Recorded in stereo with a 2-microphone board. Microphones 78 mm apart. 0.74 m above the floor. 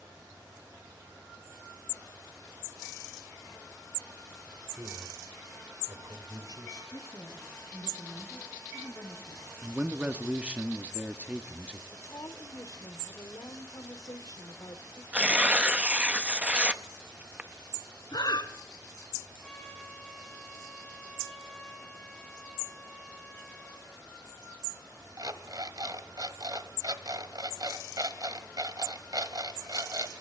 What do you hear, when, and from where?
4.8 s a man speaking: 75° right (ahead or behind), 3 m; by 6.8 s 55° right (ahead or behind), 3.5 m
6.9 s a woman speaking: 35° left (ahead or behind), 9.5 m
9.6 s a man speaking: 20° right (ahead or behind), 1.4 m
11.9 s a woman speaking: 50° left (ahead or behind), 2.5 m
15.1 s tearing paper: 20° right (ahead or behind), 0.8 m
18.1 s breathing: 70° left (ahead or behind), 1.4 m
19.4 s a trumpet: 10° left (ahead or behind), 9 m
25.2 s an alarm clock: 55° right (ahead or behind), 1.4 m